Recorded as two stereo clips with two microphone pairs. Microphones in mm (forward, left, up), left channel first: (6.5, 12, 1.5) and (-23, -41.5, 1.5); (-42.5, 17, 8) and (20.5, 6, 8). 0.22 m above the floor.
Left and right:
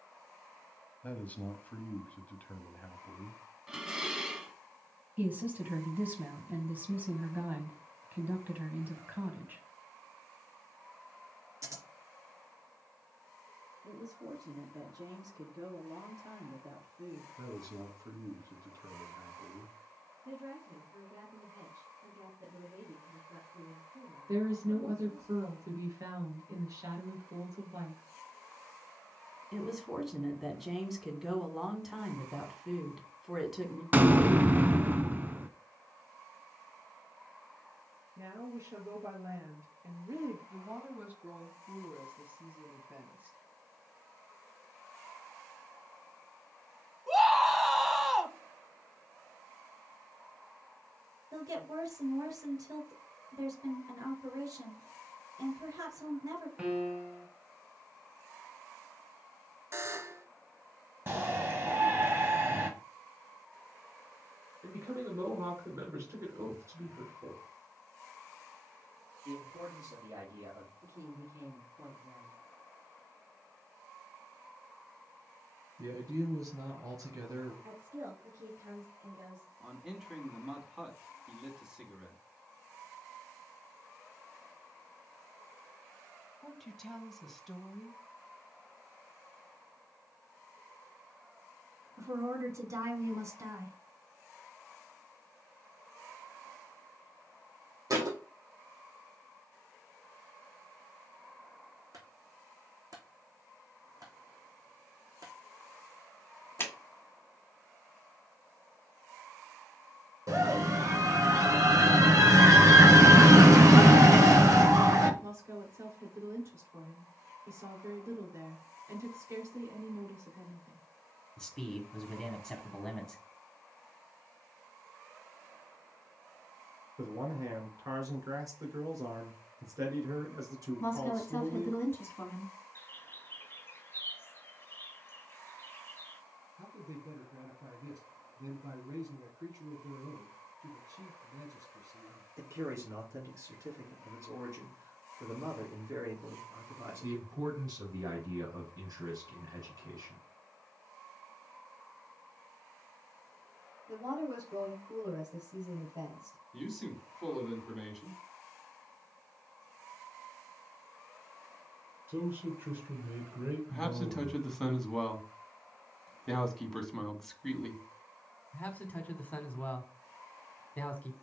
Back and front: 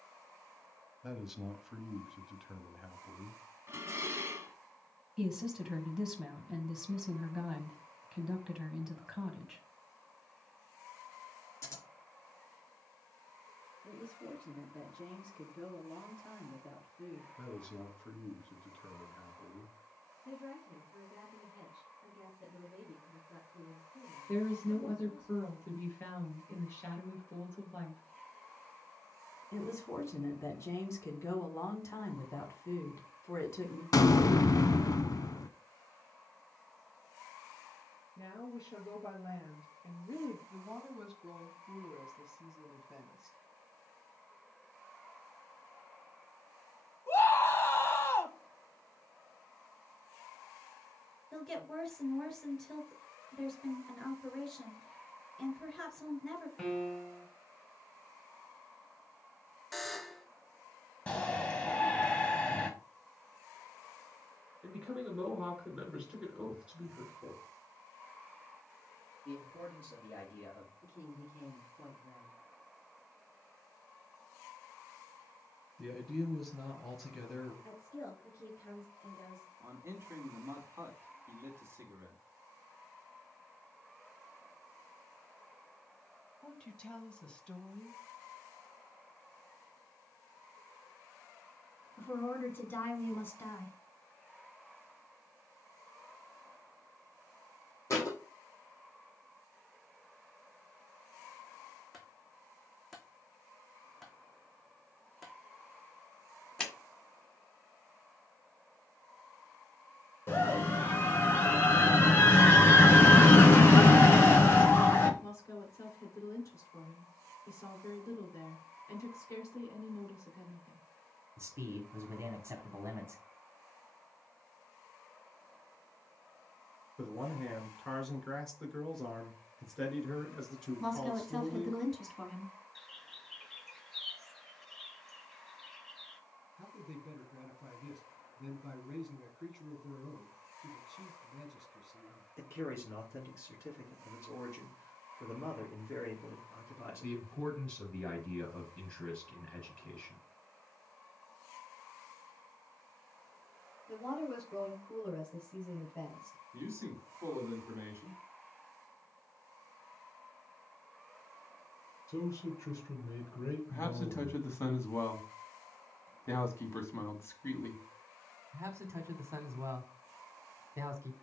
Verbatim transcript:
That is not for you to determine, happily. He assisted her to dismount, and dismissing her guide, conducted her into the cottage. It was fortunate that James could go a long time without food. That is not for you to determine, happily. They dragged him through a gap in the hedge, a gap that no baby could have got through in a pool. There is no other pearl to be found in the shadowy pools of life. It was fortunate that James could go a long time without food, for it took me... Now we shall go by land, and really the water was growing cooler as the season advanced. It'll get worse and worse until th there's been an operation, and perhaps he'll never... In becoming a Mohawk, the members took an oath to be hurtful. The importance of the idea of the king became quite right. The idea was not altogether... At skill, the king comes and goes. On entering the mud hut, he lit a cigarette. Won't you tell us a story? If we're ordered to die, we must die. Moscow itself had little interest for him. He saw very little there, and took scarcely any notice of anything. The speed was within acceptable limits. With one hand, Tarzan grasped the girl's arm and steadied her as the two Moscow crawled itself slowly... had little interest for him. How could they better gratify this than by raising a creature of their own to the chief magistracy? It carries an authentic certificate of its origin, for the mother invariably occupies it. The importance of the idea of interest in education. The water was growing cooler as the season advanced. You seem full of information. So Sir Tristram made great... Perhaps a touch of the sun as well. The housekeeper smiled discreetly. Perhaps a touch of the sun as well. The housekeeper...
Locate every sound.
1.0 s a man speaking: 65° left, 1.0 m
3.7 s dishes clattering: 40° right, 1.1 m
5.2 s a woman speaking: 85° right, 1.5 m
11.6 s scissors: 150° right, 3 m
13.8 s a woman speaking: 120° right, 3.5 m
17.4 s a man speaking: 120° right, 2.5 m
20.2 s a woman speaking: 115° right, 3 m
24.3 s a woman speaking: 135° right, 4 m
29.5 s a woman speaking: 155° left, 1.8 m
33.9 s an explosion: 175° right, 0.5 m
38.2 s a woman speaking: 155° right, 5 m
40.5 s a woman speaking: 80° right, 1.8 m
47.1 s a scream: 155° left, 1.4 m
51.3 s a woman speaking: 110° right, 3.5 m
56.6 s a piano: 130° right, 1.6 m
59.7 s a buzzer: 105° right, 0.7 m
61.1 s a shout: 130° right, 1.2 m
64.6 s a woman speaking: 95° right, 2.5 m
69.2 s a man speaking: 130° right, 5 m
70.8 s a woman speaking: 145° right, 4.5 m
75.8 s a man speaking: 110° right, 3.5 m
77.6 s a woman speaking: 145° right, 3.5 m
79.6 s a man speaking: 45° right, 1.9 m
86.4 s a woman speaking: 135° left, 1.2 m
92.0 s a woman speaking: 140° right, 2 m
97.9 s a thud: 145° right, 4 m
101.9 s a clunk: 105° right, 2.5 m
106.6 s a clap: 100° left, 1.6 m
110.3 s a scream: 140° right, 2.5 m
115.2 s a woman speaking: 150° right, 3.5 m
121.4 s a man speaking: 15° right, 1.5 m
127.0 s a man speaking: 110° right, 3 m
130.8 s a woman speaking: 85° left, 2 m
132.8 s a bird: 90° left, 1.0 m
136.6 s a man speaking: 100° right, 3.5 m
142.4 s a man speaking: 150° right, 4 m
147.0 s a man speaking: 120° right, 5.5 m
153.9 s a woman speaking: 120° right, 4.5 m
156.5 s a man speaking: 30° right, 2 m
162.1 s a man speaking: 165° right, 3 m
163.7 s a man speaking: 140° left, 1.6 m
168.5 s a man speaking: 5° left, 1.3 m